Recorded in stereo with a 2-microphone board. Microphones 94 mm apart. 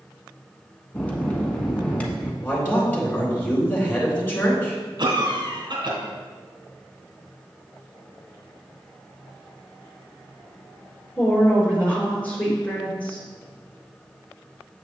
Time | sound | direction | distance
0.9 | a bell | 15° left (ahead or behind) | 1.4 m
2.4 | a man speaking | 20° left (ahead or behind) | 3 m
5.0 | a cough | 55° right (ahead or behind) | 2.5 m
11.2 | a woman speaking | 15° left (ahead or behind) | 3 m